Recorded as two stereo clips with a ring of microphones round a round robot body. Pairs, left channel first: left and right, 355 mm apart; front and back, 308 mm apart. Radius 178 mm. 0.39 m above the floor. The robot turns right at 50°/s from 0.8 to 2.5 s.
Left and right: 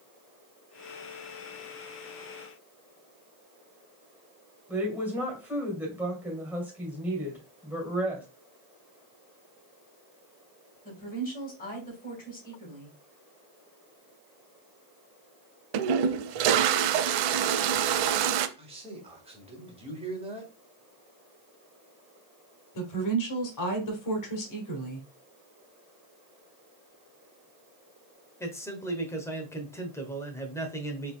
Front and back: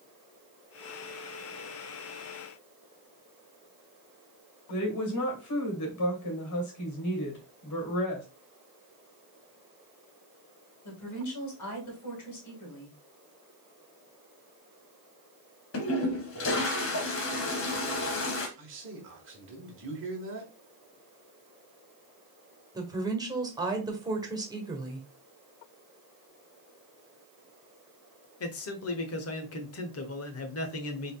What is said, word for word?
But it was not food that Buck and the Huskies needed, but rest. The provincials eyed the fortress eagerly. I say, Oxenden, did you hear that? The provincials eyed the fortress eagerly. It's simply because I am contemptible and have nothing in me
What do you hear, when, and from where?
4.7 s a woman speaking: 5° right, 2 m
10.8 s a woman speaking: 25° left, 2.5 m
15.7 s a toilet flushing: 60° right, 0.5 m
18.6 s a man speaking: 155° right, 1.4 m
22.8 s a woman speaking: 105° left, 1.7 m
28.4 s a man speaking: 10° left, 1.0 m